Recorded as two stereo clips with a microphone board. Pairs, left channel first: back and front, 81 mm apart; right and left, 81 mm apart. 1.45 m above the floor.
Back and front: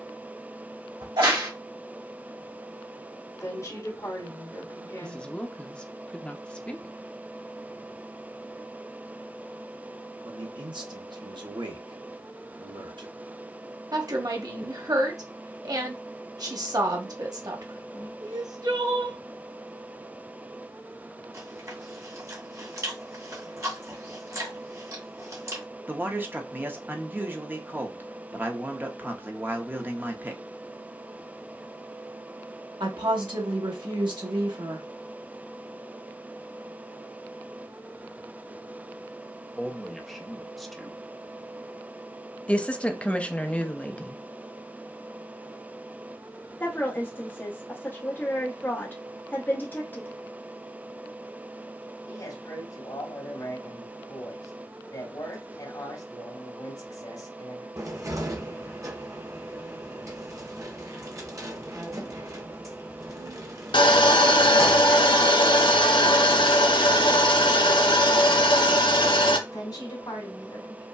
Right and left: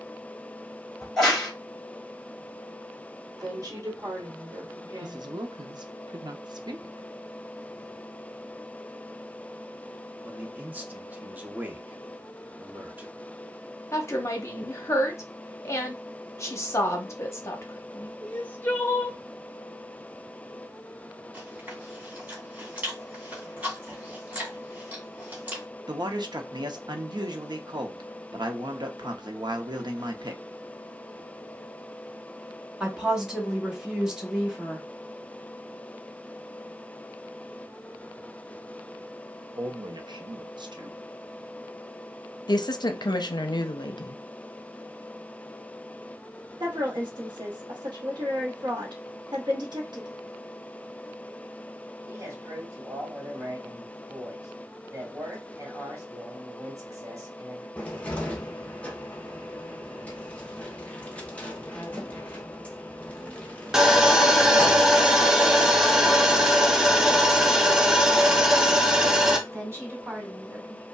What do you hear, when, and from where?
1.0 s a crack: 5° right, 2.5 m
3.4 s a woman speaking: 130° left, 1.6 m
5.0 s a woman speaking: 105° left, 0.6 m
10.2 s a man speaking: 20° left, 0.9 m
13.9 s a woman speaking: 35° right, 1.0 m
18.2 s crying: 25° right, 0.7 m
21.3 s chewing: 30° left, 1.8 m
25.9 s a man speaking: 65° left, 0.7 m
32.8 s a woman speaking: 10° left, 1.4 m
39.5 s a man speaking: 90° left, 0.6 m
42.5 s a woman speaking: 105° right, 0.6 m
46.6 s a woman speaking: 115° left, 0.9 m
52.1 s a man speaking: 140° left, 2 m
57.8 s a cupboard door: 25° right, 0.8 m
63.7 s sawing: 175° left, 0.6 m
69.5 s a woman speaking: 150° left, 2.5 m